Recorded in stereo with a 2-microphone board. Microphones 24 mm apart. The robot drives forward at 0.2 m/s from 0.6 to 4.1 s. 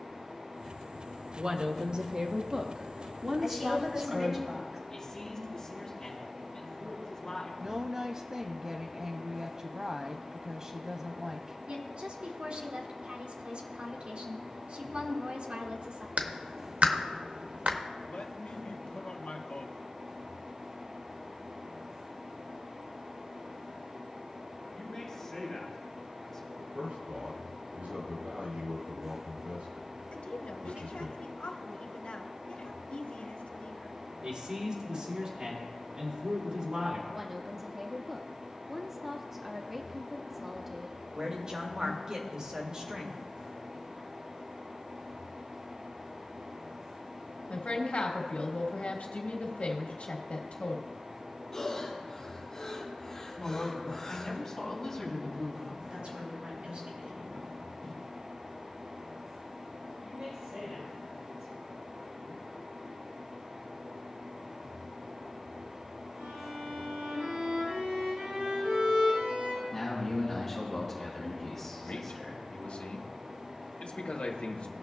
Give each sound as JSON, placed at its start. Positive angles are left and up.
{"t": 1.4, "sound": "a woman speaking", "side_deg": -40, "distance_m": 1.0}
{"t": 3.4, "sound": "a woman speaking", "side_deg": -10, "distance_m": 3.5}
{"t": 4.9, "sound": "a man speaking", "side_deg": 20, "distance_m": 4.5}
{"t": 7.6, "sound": "a woman speaking", "side_deg": -30, "distance_m": 0.6}
{"t": 11.7, "sound": "a woman speaking", "side_deg": -60, "distance_m": 1.5}
{"t": 16.2, "sound": "a clap", "side_deg": -85, "distance_m": 0.8}
{"t": 18.1, "sound": "a man speaking", "side_deg": 65, "distance_m": 1.2}
{"t": 24.7, "sound": "a man speaking", "side_deg": 15, "distance_m": 3.5}
{"t": 26.6, "sound": "a man speaking", "side_deg": -85, "distance_m": 3.5}
{"t": 30.1, "sound": "a woman speaking", "side_deg": 65, "distance_m": 1.0}
{"t": 34.2, "sound": "a man speaking", "side_deg": -35, "distance_m": 2.5}
{"t": 37.1, "sound": "a woman speaking", "side_deg": -10, "distance_m": 0.7}
{"t": 41.1, "sound": "a man speaking", "side_deg": -30, "distance_m": 2.0}
{"t": 47.5, "sound": "a woman speaking", "side_deg": 85, "distance_m": 1.9}
{"t": 51.5, "sound": "breathing", "side_deg": 20, "distance_m": 3.5}
{"t": 53.4, "sound": "a woman speaking", "side_deg": 20, "distance_m": 3.5}
{"t": 55.9, "sound": "a woman speaking", "side_deg": -55, "distance_m": 4.5}
{"t": 57.8, "sound": "footsteps", "side_deg": 0, "distance_m": 4.0}
{"t": 60.0, "sound": "a man speaking", "side_deg": -55, "distance_m": 5.0}
{"t": 66.2, "sound": "a violin", "side_deg": -80, "distance_m": 4.5}
{"t": 69.7, "sound": "a man speaking", "side_deg": 15, "distance_m": 4.0}
{"t": 71.8, "sound": "a man speaking", "side_deg": 75, "distance_m": 1.6}